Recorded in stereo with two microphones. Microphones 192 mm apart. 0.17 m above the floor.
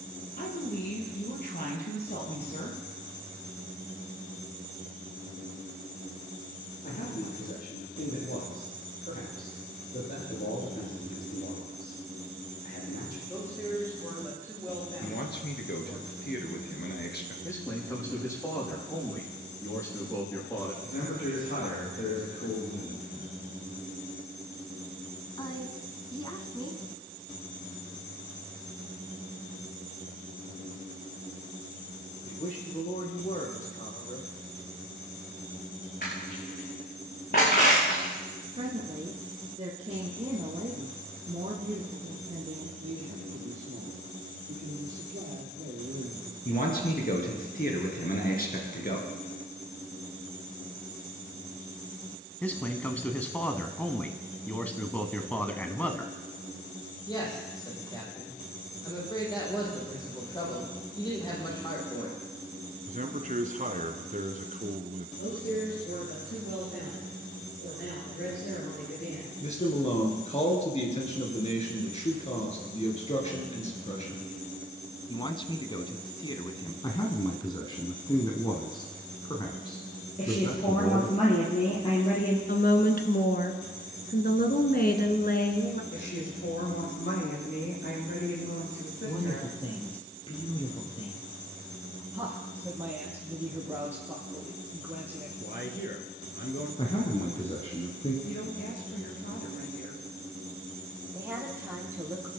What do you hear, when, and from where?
0.4 s a woman speaking: 55° left (ahead or behind), 4.5 m
6.8 s a man speaking: 55° left (ahead or behind), 7.5 m
13.3 s a man speaking: 15° left (ahead or behind), 9.5 m
15.0 s a man speaking: 60° left (ahead or behind), 3 m
17.4 s a man speaking: 15° left (ahead or behind), 6.5 m
20.8 s a man speaking: 65° left (ahead or behind), 6.5 m
25.4 s a woman speaking: 25° left (ahead or behind), 1.8 m
32.2 s a man speaking: 40° left (ahead or behind), 5 m
36.0 s crushing: 55° left (ahead or behind), 8 m
38.6 s a woman speaking: 30° right (ahead or behind), 2 m
42.8 s a man speaking: 60° right (ahead or behind), 3.5 m
46.5 s a man speaking: 50° left (ahead or behind), 3 m
52.4 s a man speaking: 10° left (ahead or behind), 1.2 m
57.1 s a man speaking: 25° left (ahead or behind), 6 m
62.9 s a man speaking: 45° right (ahead or behind), 1.6 m
65.2 s a man speaking: 70° left (ahead or behind), 9 m
69.4 s a man speaking: 35° left (ahead or behind), 3.5 m
75.1 s a man speaking: 25° left (ahead or behind), 1.1 m
76.8 s a man speaking: 25° left (ahead or behind), 1.4 m
80.2 s a woman speaking: 35° left (ahead or behind), 4 m
82.5 s a woman speaking: 55° left (ahead or behind), 1.7 m
85.9 s a woman speaking: 75° left (ahead or behind), 7.5 m
89.0 s a man speaking: 30° left (ahead or behind), 3 m
92.1 s a man speaking: 5° right (ahead or behind), 5.5 m
95.4 s a man speaking: 55° left (ahead or behind), 2.5 m
96.8 s a man speaking: 30° left (ahead or behind), 2 m
98.2 s a woman speaking: 80° left, 7 m
101.1 s a woman speaking: 15° right (ahead or behind), 4.5 m